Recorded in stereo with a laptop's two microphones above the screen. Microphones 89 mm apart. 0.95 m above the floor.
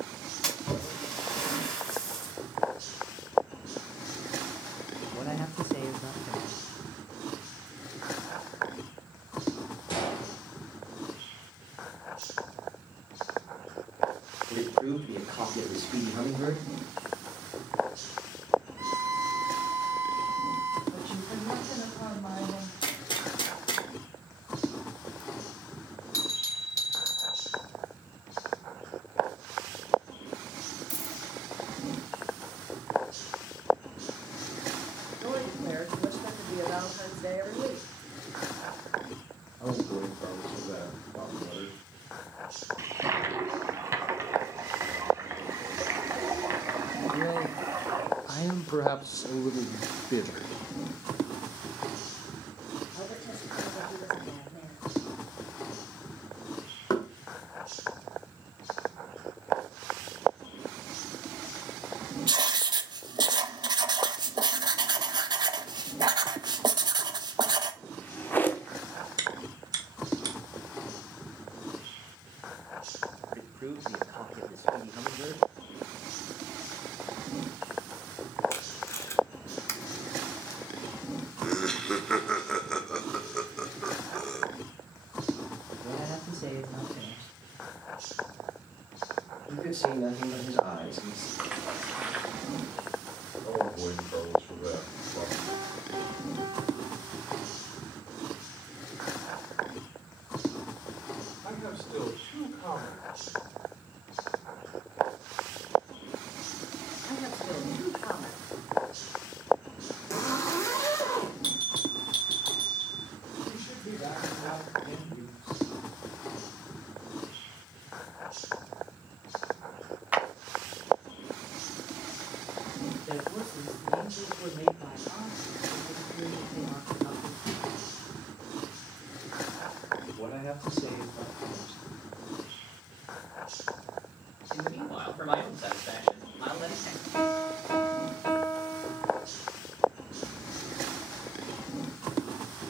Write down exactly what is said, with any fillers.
What I have to say is not finished. Could it prove to be a copy of the Speedy Hummingbird? But you can mention it on my name. Day every week. I was going from so that about water. Well, I am perhaps a little bitter. Albert testified that he was a bad man. Proves the copy of the Speedy Hummingbird. What I have to say is not finished. You could see nothing but his eyes. I won't blame Carlos for that. I have still two comments. I have still two comments. You should be back out in use. Their horses, the angels were made by us, and the period they are corrupted. What I have to say is not finished. In the meanwhile, for my own satisfaction, I'll let it hang.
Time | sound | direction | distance
0.4 | a splash | 5° left (ahead or behind) | 3.5 m
5.1 | a man speaking | 25° left (ahead or behind) | 0.5 m
9.9 | a gunshot | 80° left | 2 m
12.2 | a ringtone | 55° right (ahead or behind) | 1.2 m
14.5 | a man speaking | 60° right (ahead or behind) | 1.5 m
18.8 | a violin | 35° right (ahead or behind) | 0.8 m
20.9 | a woman speaking | 60° left (ahead or behind) | 4 m
22.8 | a gunshot | 75° left (ahead or behind) | 1.1 m
26.1 | a bell | 40° left (ahead or behind) | 2.5 m
30.9 | a dropped coin | 5° right (ahead or behind) | 0.7 m
35.2 | a woman speaking | 40° right (ahead or behind) | 1.5 m
39.6 | a man speaking | 15° left (ahead or behind) | 1.3 m
42.8 | a toilet flushing | 35° right (ahead or behind) | 0.9 m
47.1 | a man speaking | 45° left (ahead or behind) | 0.7 m
52.9 | a woman speaking | 80° left | 2.5 m
56.9 | knocking | 50° left (ahead or behind) | 1.2 m
62.3 | writing | 60° right (ahead or behind) | 0.5 m
67.8 | a drawer | 25° left (ahead or behind) | 0.6 m
69.2 | chewing | 50° right (ahead or behind) | 0.8 m
73.3 | a man speaking | 30° right (ahead or behind) | 0.8 m
78.5 | tape being pulled | 35° left (ahead or behind) | 0.8 m
81.4 | laughter | 5° left (ahead or behind) | 0.5 m
85.8 | a man speaking | 25° right (ahead or behind) | 1.3 m
89.5 | a man speaking | 10° left (ahead or behind) | 3 m
91.4 | a splash | 15° right (ahead or behind) | 1.2 m
93.4 | a man speaking | 60° left (ahead or behind) | 4 m
95.5 | a piano | 60° right (ahead or behind) | 1.9 m
101.4 | a man speaking | 65° left (ahead or behind) | 4 m
107.1 | a man speaking | 30° left (ahead or behind) | 2 m
110.1 | a zipper | 35° left (ahead or behind) | 0.9 m
111.4 | a bell | 60° left (ahead or behind) | 4 m
113.5 | a man speaking | 70° left (ahead or behind) | 2.5 m
120.1 | a clap | 20° right (ahead or behind) | 1.0 m
123.1 | a man speaking | centre (ahead or behind) | 2.5 m
127.5 | a microwave | 75° left (ahead or behind) | 4 m
130.2 | a man speaking | 80° left | 2.5 m
134.5 | a man speaking | 65° left (ahead or behind) | 3.5 m
137.1 | a piano | 35° left (ahead or behind) | 2.5 m
140.2 | an explosion | 35° left (ahead or behind) | 2.5 m